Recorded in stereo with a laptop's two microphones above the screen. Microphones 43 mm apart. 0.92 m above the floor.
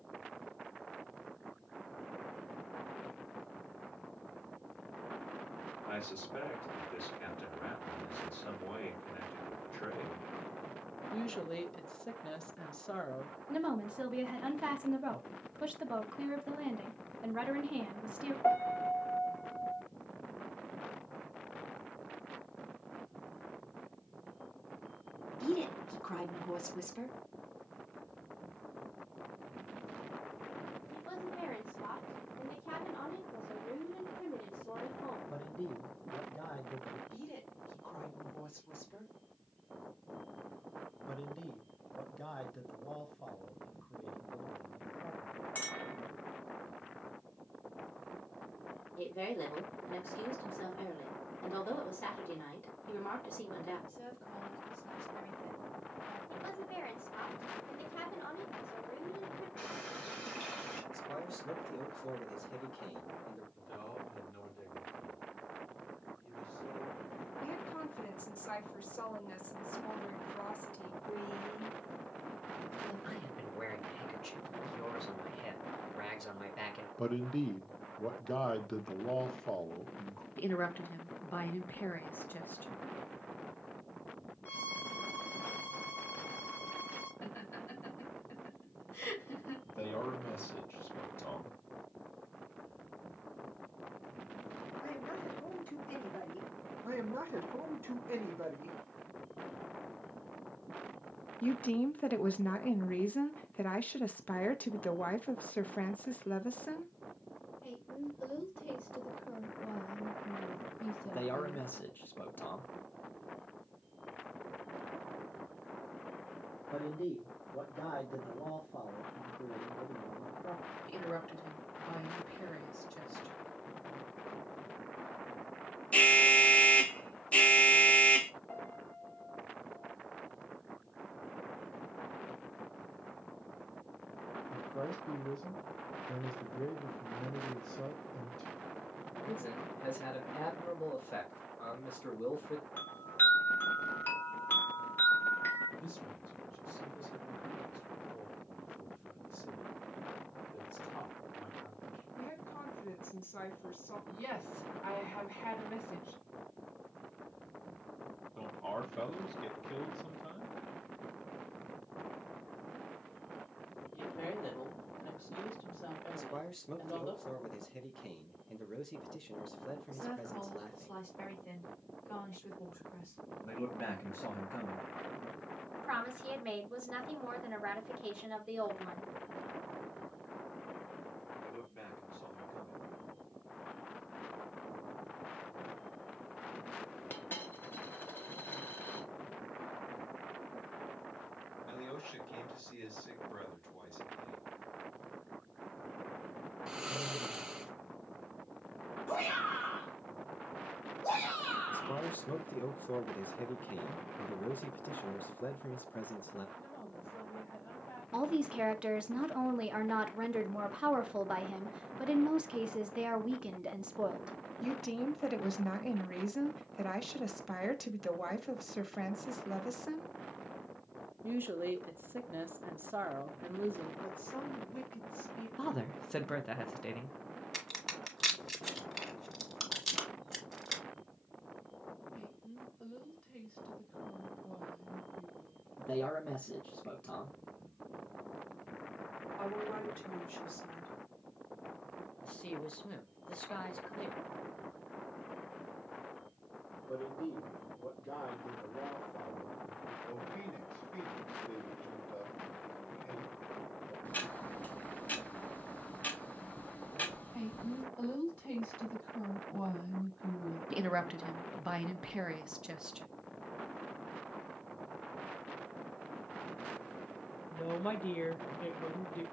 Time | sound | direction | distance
5.9 | a man speaking | 35° left (ahead or behind) | 1.9 m
11.1 | a woman speaking | 15° left (ahead or behind) | 0.6 m
13.5 | a woman speaking | 20° right (ahead or behind) | 0.7 m
18.4 | a piano | 80° left | 1.2 m
25.4 | a woman speaking | 15° left (ahead or behind) | 1.3 m
30.9 | a woman speaking | 45° left (ahead or behind) | 1.8 m
35.3 | a man speaking | 35° left (ahead or behind) | 0.6 m
37.1 | a woman speaking | 55° left (ahead or behind) | 4 m
41.1 | a man speaking | 15° left (ahead or behind) | 1.3 m
45.5 | a clink | 45° left (ahead or behind) | 0.8 m
49.0 | a woman speaking | 55° left (ahead or behind) | 1.8 m
53.9 | a woman speaking | 25° left (ahead or behind) | 3 m
56.3 | a woman speaking | 65° left (ahead or behind) | 1.8 m
59.6 | a running tap | 25° left (ahead or behind) | 1.8 m
60.9 | a man speaking | 20° left (ahead or behind) | 1.9 m
63.5 | a man speaking | 35° left (ahead or behind) | 3.5 m
67.4 | a woman speaking | 35° left (ahead or behind) | 1.0 m
71.0 | a woman speaking | 25° left (ahead or behind) | 2.5 m
73.0 | a man speaking | 5° left (ahead or behind) | 1.1 m
77.0 | a man speaking | 15° left (ahead or behind) | 0.8 m
80.4 | a woman speaking | 50° left (ahead or behind) | 0.7 m
84.5 | a violin | 65° left (ahead or behind) | 1.4 m
87.2 | laughter | 70° left (ahead or behind) | 1.9 m
89.7 | a man speaking | 65° left (ahead or behind) | 1.7 m
94.8 | a man speaking | 45° left (ahead or behind) | 1.7 m
96.8 | a man speaking | 70° right (ahead or behind) | 0.8 m
101.4 | a woman speaking | 35° left (ahead or behind) | 0.6 m
107.6 | a woman speaking | 40° left (ahead or behind) | 3 m
111.0 | a man speaking | 50° left (ahead or behind) | 0.8 m
116.7 | a man speaking | 70° left (ahead or behind) | 1.3 m
120.9 | a woman speaking | 20° left (ahead or behind) | 2 m
125.9 | an alarm | 30° left (ahead or behind) | 0.8 m
128.5 | a piano | 60° left (ahead or behind) | 2.0 m
134.5 | a man speaking | 10° left (ahead or behind) | 0.8 m
139.2 | a man speaking | 50° left (ahead or behind) | 1.4 m
142.8 | a chime | 55° left (ahead or behind) | 1.2 m
145.8 | a man speaking | 55° left (ahead or behind) | 3.5 m
152.2 | a woman speaking | 55° left (ahead or behind) | 0.7 m
154.1 | a woman speaking | 65° left (ahead or behind) | 2.5 m
158.4 | a man speaking | 5° left (ahead or behind) | 0.8 m
163.9 | a woman speaking | 40° left (ahead or behind) | 3.5 m
166.1 | a man speaking | 10° left (ahead or behind) | 0.8 m
169.9 | a woman speaking | 50° left (ahead or behind) | 3 m
173.4 | a man speaking | 70° left (ahead or behind) | 1.5 m
175.8 | a woman speaking | 15° right (ahead or behind) | 0.9 m
181.4 | a man speaking | 60° left (ahead or behind) | 4 m
187.1 | a dropped coin | 55° left (ahead or behind) | 0.6 m
191.7 | a man speaking | 25° left (ahead or behind) | 2 m
196.7 | snoring | 15° right (ahead or behind) | 0.6 m
199.1 | a shout | 55° left (ahead or behind) | 2.5 m
201.7 | a man speaking | 45° left (ahead or behind) | 0.5 m
206.6 | a woman speaking | 70° left (ahead or behind) | 1.5 m
208.1 | a woman speaking | 25° right (ahead or behind) | 0.7 m
214.6 | a woman speaking | centre (ahead or behind) | 1.0 m
221.2 | a woman speaking | 55° right (ahead or behind) | 0.7 m
224.0 | a woman speaking | 40° left (ahead or behind) | 1.5 m
225.6 | a woman speaking | 10° left (ahead or behind) | 0.5 m
227.5 | a crack | centre (ahead or behind) | 1.2 m
232.1 | a woman speaking | 25° left (ahead or behind) | 1.4 m
235.8 | a man speaking | 30° left (ahead or behind) | 0.9 m
239.4 | a woman speaking | 35° left (ahead or behind) | 3.5 m
242.2 | a man speaking | 25° left (ahead or behind) | 0.7 m
246.9 | a man speaking | 50° left (ahead or behind) | 2.0 m
250.0 | a man speaking | 20° left (ahead or behind) | 1.7 m
254.1 | ticking | 40° left (ahead or behind) | 0.5 m
257.3 | a woman speaking | 45° left (ahead or behind) | 4 m
260.7 | a woman speaking | 15° right (ahead or behind) | 0.6 m
267.5 | a woman speaking | 35° left (ahead or behind) | 0.5 m